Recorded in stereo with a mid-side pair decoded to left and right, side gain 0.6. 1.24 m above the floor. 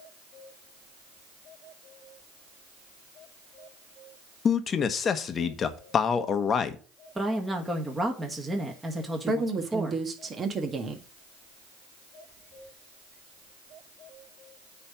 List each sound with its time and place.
4.5 s a man speaking: 40° left, 1.1 m
7.2 s a woman speaking: 10° right, 1.8 m
9.3 s a woman speaking: 35° right, 1.6 m